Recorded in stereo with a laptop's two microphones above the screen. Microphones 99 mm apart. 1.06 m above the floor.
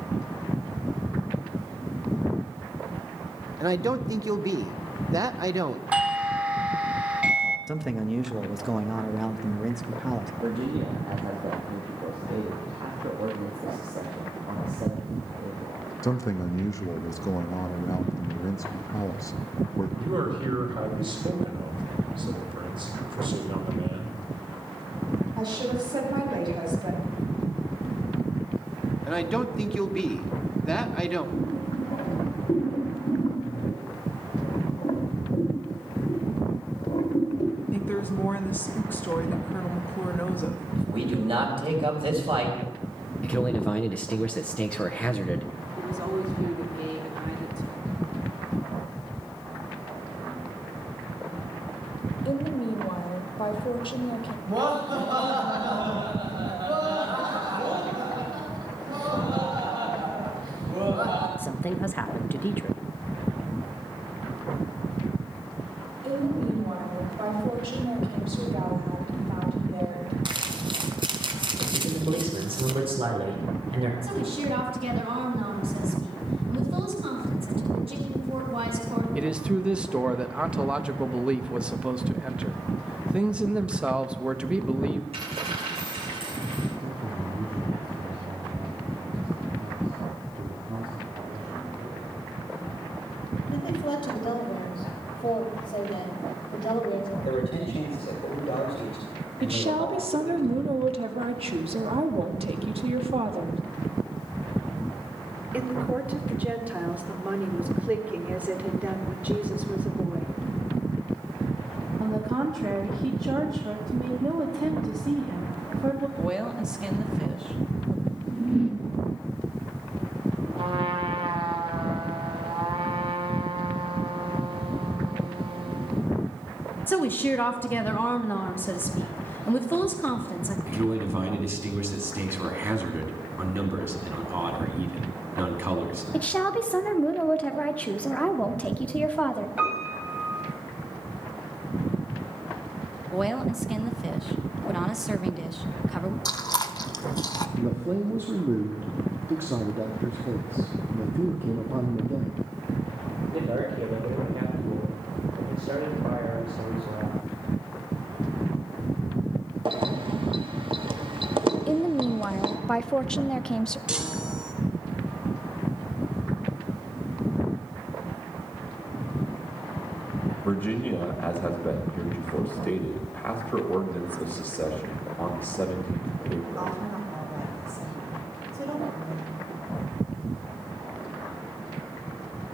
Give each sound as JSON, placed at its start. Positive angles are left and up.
{"t": 3.6, "sound": "a man speaking", "side_deg": -40, "distance_m": 0.7}
{"t": 5.9, "sound": "a doorbell", "side_deg": -15, "distance_m": 0.9}
{"t": 7.7, "sound": "a man speaking", "side_deg": -5, "distance_m": 1.3}
{"t": 10.4, "sound": "a man speaking", "side_deg": -60, "distance_m": 2.0}
{"t": 16.0, "sound": "a man speaking", "side_deg": 35, "distance_m": 1.2}
{"t": 20.0, "sound": "a man speaking", "side_deg": -55, "distance_m": 3.0}
{"t": 25.4, "sound": "a woman speaking", "side_deg": -50, "distance_m": 7.5}
{"t": 29.1, "sound": "a man speaking", "side_deg": 5, "distance_m": 1.6}
{"t": 31.3, "sound": "boiling", "side_deg": 60, "distance_m": 1.7}
{"t": 37.7, "sound": "a woman speaking", "side_deg": 20, "distance_m": 2.0}
{"t": 40.8, "sound": "a man speaking", "side_deg": -65, "distance_m": 4.0}
{"t": 43.2, "sound": "a man speaking", "side_deg": 10, "distance_m": 0.8}
{"t": 45.8, "sound": "a woman speaking", "side_deg": -45, "distance_m": 3.0}
{"t": 52.2, "sound": "a woman speaking", "side_deg": 60, "distance_m": 1.5}
{"t": 54.5, "sound": "laughter", "side_deg": -45, "distance_m": 5.0}
{"t": 61.4, "sound": "a woman speaking", "side_deg": 20, "distance_m": 1.2}
{"t": 66.0, "sound": "a woman speaking", "side_deg": -65, "distance_m": 7.0}
{"t": 70.2, "sound": "crumpling", "side_deg": -55, "distance_m": 1.9}
{"t": 71.7, "sound": "a man speaking", "side_deg": -65, "distance_m": 4.0}
{"t": 74.0, "sound": "a woman speaking", "side_deg": -75, "distance_m": 8.0}
{"t": 79.2, "sound": "a man speaking", "side_deg": -10, "distance_m": 1.3}
{"t": 85.1, "sound": "a dropped coin", "side_deg": -80, "distance_m": 8.5}
{"t": 86.8, "sound": "a man speaking", "side_deg": -55, "distance_m": 3.0}
{"t": 93.5, "sound": "a woman speaking", "side_deg": 55, "distance_m": 6.5}
{"t": 97.2, "sound": "a man speaking", "side_deg": 80, "distance_m": 3.0}
{"t": 99.4, "sound": "a woman speaking", "side_deg": -75, "distance_m": 1.8}
{"t": 105.5, "sound": "a woman speaking", "side_deg": -15, "distance_m": 3.0}
{"t": 112.0, "sound": "a woman speaking", "side_deg": -45, "distance_m": 1.5}
{"t": 116.2, "sound": "a woman speaking", "side_deg": -5, "distance_m": 2.0}
{"t": 118.0, "sound": "a whoosh", "side_deg": -10, "distance_m": 0.6}
{"t": 120.6, "sound": "a trumpet", "side_deg": -60, "distance_m": 1.4}
{"t": 126.9, "sound": "a woman speaking", "side_deg": 20, "distance_m": 1.9}
{"t": 130.7, "sound": "a man speaking", "side_deg": -25, "distance_m": 2.5}
{"t": 136.1, "sound": "a woman speaking", "side_deg": 15, "distance_m": 1.8}
{"t": 139.6, "sound": "a piano", "side_deg": -15, "distance_m": 6.5}
{"t": 143.1, "sound": "a woman speaking", "side_deg": -5, "distance_m": 0.8}
{"t": 146.2, "sound": "chewing", "side_deg": 45, "distance_m": 0.8}
{"t": 147.6, "sound": "a man speaking", "side_deg": -25, "distance_m": 1.6}
{"t": 153.3, "sound": "a man speaking", "side_deg": -60, "distance_m": 3.5}
{"t": 159.7, "sound": "keys jangling", "side_deg": -60, "distance_m": 1.1}
{"t": 161.7, "sound": "a woman speaking", "side_deg": 10, "distance_m": 0.6}
{"t": 163.9, "sound": "a chime", "side_deg": -10, "distance_m": 1.8}
{"t": 170.4, "sound": "a man speaking", "side_deg": 15, "distance_m": 1.5}
{"t": 176.6, "sound": "a woman speaking", "side_deg": -30, "distance_m": 7.0}